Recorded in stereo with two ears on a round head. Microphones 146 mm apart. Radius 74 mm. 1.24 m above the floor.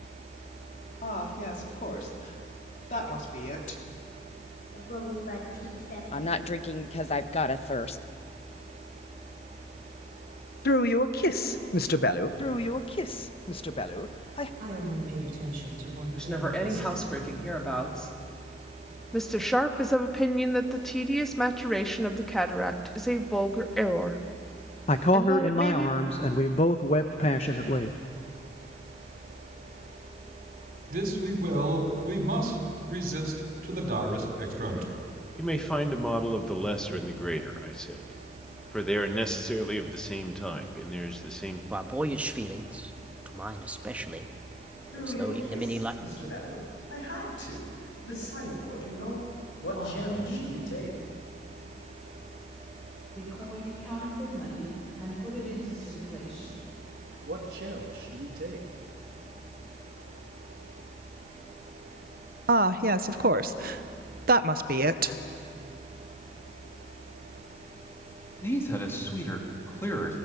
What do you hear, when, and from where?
1.0 s a woman speaking: 45° left (ahead or behind), 3.5 m
4.7 s a woman speaking: 60° left (ahead or behind), 7.5 m
6.1 s a woman speaking: 40° left (ahead or behind), 0.9 m
10.7 s a man speaking: 65° left (ahead or behind), 1.0 m
12.4 s a man speaking: 35° left (ahead or behind), 0.9 m
14.6 s a woman speaking: 40° right (ahead or behind), 5 m
16.1 s a woman speaking: 5° left (ahead or behind), 2.5 m
19.1 s a woman speaking: centre (ahead or behind), 1.3 m
24.9 s a man speaking: 35° left (ahead or behind), 0.7 m
30.9 s a man speaking: 55° right (ahead or behind), 4 m
35.4 s a man speaking: 5° left (ahead or behind), 1.6 m
41.7 s a man speaking: 10° right (ahead or behind), 1.3 m
44.9 s a man speaking: 80° left, 8 m
49.6 s a man speaking: 90° left, 5 m
53.1 s a woman speaking: 5° left (ahead or behind), 5 m
57.3 s a man speaking: 60° right (ahead or behind), 2.5 m
62.5 s a woman speaking: 60° right (ahead or behind), 0.9 m
68.4 s a man speaking: 15° left (ahead or behind), 2.5 m